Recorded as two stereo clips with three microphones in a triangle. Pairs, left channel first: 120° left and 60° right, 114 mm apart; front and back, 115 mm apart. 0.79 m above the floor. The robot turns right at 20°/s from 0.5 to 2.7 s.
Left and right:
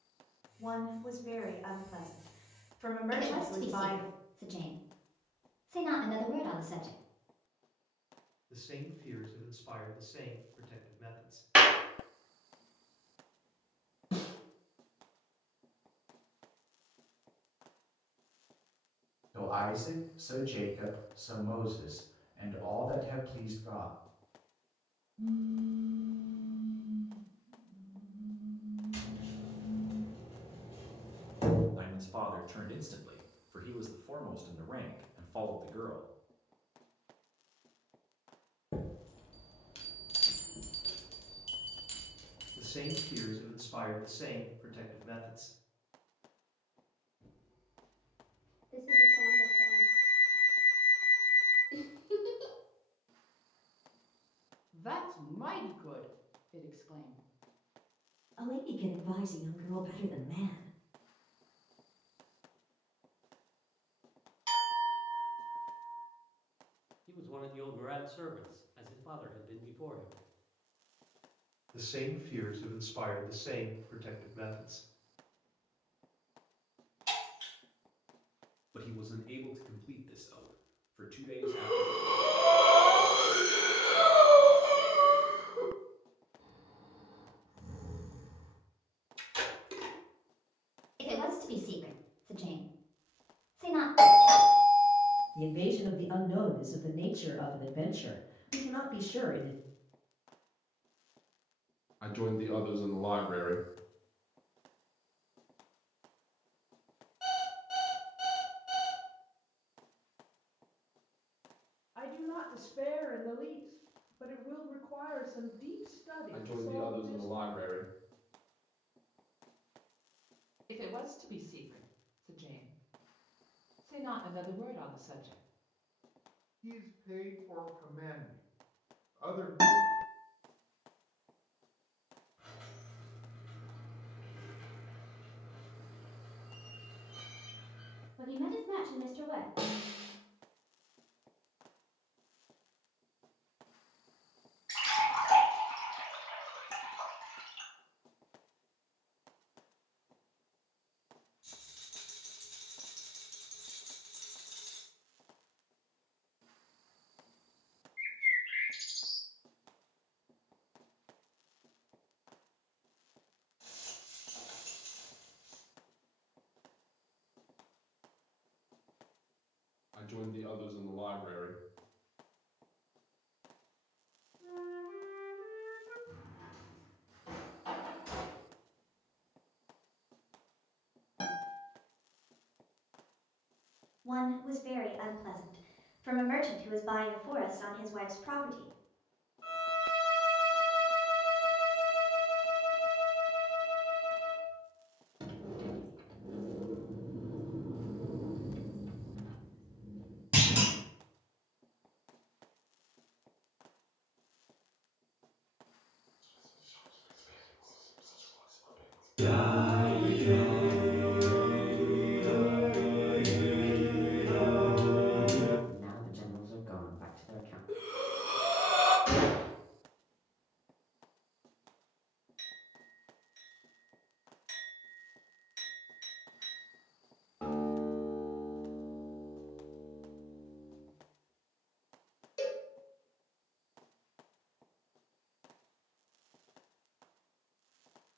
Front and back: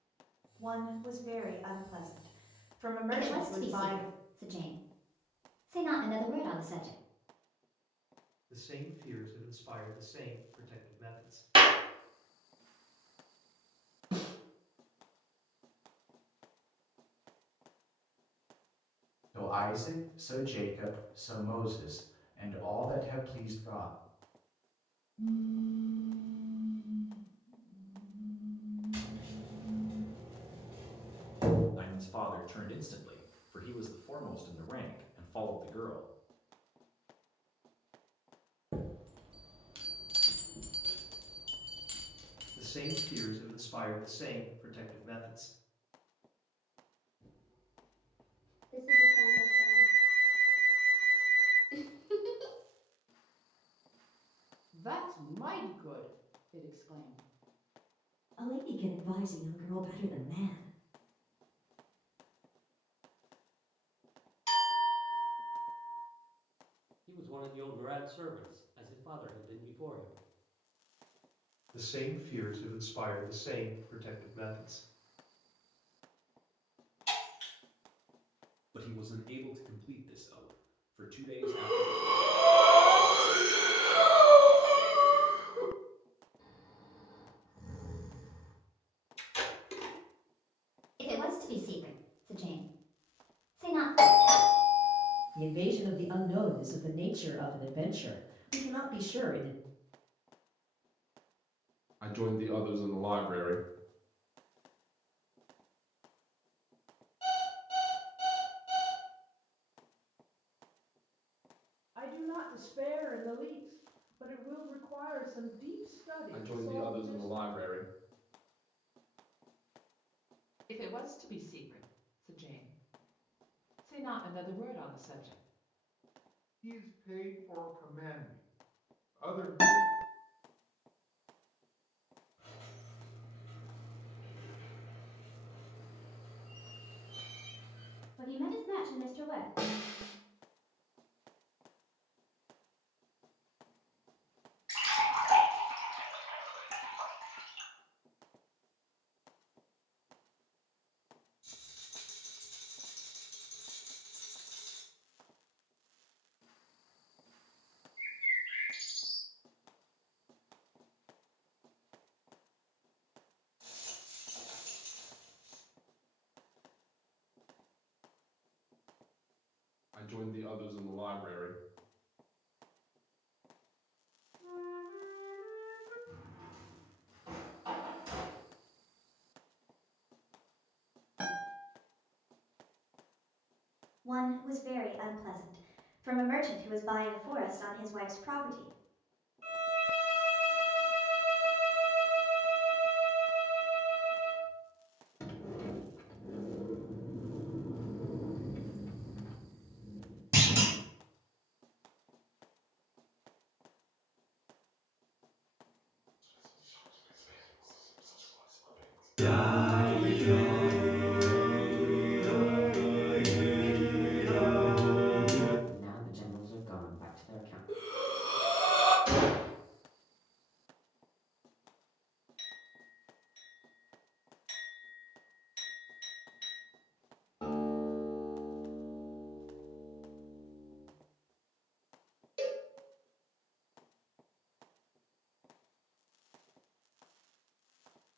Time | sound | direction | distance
0.6 | a woman speaking | 160° left | 1.2 m
3.1 | a woman speaking | 160° right | 0.9 m
8.5 | a man speaking | 170° right | 1.1 m
11.6 | a clap | 140° right | 0.6 m
14.1 | a snare drum | 140° left | 1.9 m
19.3 | a man speaking | 15° right | 1.9 m
22.9 | a whoosh | 20° right | 1.2 m
25.2 | a pop | 10° right | 2.0 m
28.9 | tapping | 140° left | 1.7 m
31.8 | a man speaking | 25° right | 0.8 m
38.7 | a chime | 145° left | 0.6 m
42.6 | a man speaking | 55° left | 1.0 m
47.2 | typing on a keyboard | 35° left | 1.6 m
48.9 | a flute | 130° left | 0.7 m
51.7 | a giggle | 95° left | 1.0 m
54.7 | a woman speaking | 160° right | 0.7 m
58.4 | a woman speaking | 30° left | 1.4 m
64.5 | a clink | 15° right | 1.8 m
67.1 | a man speaking | 155° right | 0.7 m
71.7 | a man speaking | 10° left | 2.0 m
77.1 | breaking glass | 5° right | 1.6 m
78.7 | a man speaking | 165° right | 0.6 m
81.4 | breathing | 150° left | 1.1 m
86.4 | snoring | 50° right | 0.7 m
89.2 | tape being pulled | 25° right | 0.8 m
91.0 | a woman speaking | 40° left | 1.3 m
94.0 | a doorbell | 55° left | 1.3 m
95.3 | a man speaking | 165° left | 0.8 m
98.5 | scissors | 55° left | 1.1 m
102.0 | a man speaking | 165° left | 0.6 m
107.2 | an alarm clock | 25° left | 1.7 m
112.0 | a woman speaking | 175° left | 0.8 m
116.3 | a man speaking | 175° left | 1.7 m
120.7 | a woman speaking | 35° right | 0.9 m
126.6 | a man speaking | 55° right | 0.9 m
129.6 | a guitar | 10° right | 0.9 m
132.4 | a squeak | 25° left | 0.9 m
138.2 | a woman speaking | 30° right | 1.4 m
139.6 | a snare drum | 65° right | 0.5 m
144.7 | a splash | 160° left | 1.6 m
151.4 | a rattle | 25° left | 1.4 m
158.0 | a bird | 30° left | 0.7 m
163.6 | a rattle | 145° left | 1.7 m
169.9 | a man speaking | 110° left | 0.9 m
174.4 | a flute | 20° left | 1.1 m
176.1 | a drawer | 135° left | 1.7 m
178.1 | a gunshot | 165° right | 1.3 m
181.2 | a guitar | 110° left | 0.6 m
184.1 | a woman speaking | 170° right | 1.1 m
189.4 | a violin | 170° left | 0.9 m
195.2 | a sliding door | 50° right | 0.5 m
200.3 | a clunk | 130° right | 1.0 m
206.2 | whispering | 145° left | 1.8 m
209.2 | singing | 95° right | 0.5 m
215.7 | a man speaking | 45° left | 0.9 m
217.7 | breathing | 5° left | 1.9 m
219.1 | a gunshot | 175° right | 1.2 m
222.4 | a clink | 5° right | 1.9 m
227.4 | a guitar | 45° left | 0.9 m
232.4 | a cowbell | 165° left | 0.6 m